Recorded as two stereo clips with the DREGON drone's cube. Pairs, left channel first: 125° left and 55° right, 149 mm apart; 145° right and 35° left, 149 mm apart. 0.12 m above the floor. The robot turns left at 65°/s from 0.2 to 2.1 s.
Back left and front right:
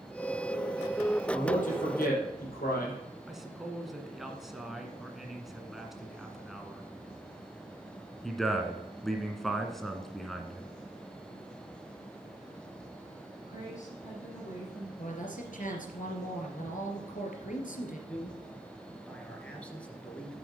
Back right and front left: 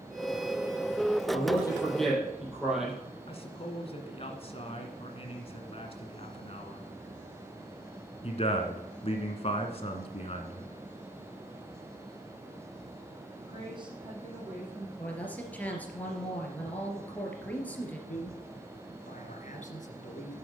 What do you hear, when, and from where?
1.3 s a man speaking: 170° left, 4.5 m; by 3.0 s 120° left, 4.5 m
3.3 s a man speaking: 145° right, 1.8 m
8.2 s a man speaking: 150° right, 1.5 m
13.5 s a woman speaking: 90° left, 5.5 m
15.0 s a man speaking: 135° left, 2.5 m
18.1 s a man speaking: 155° right, 2.5 m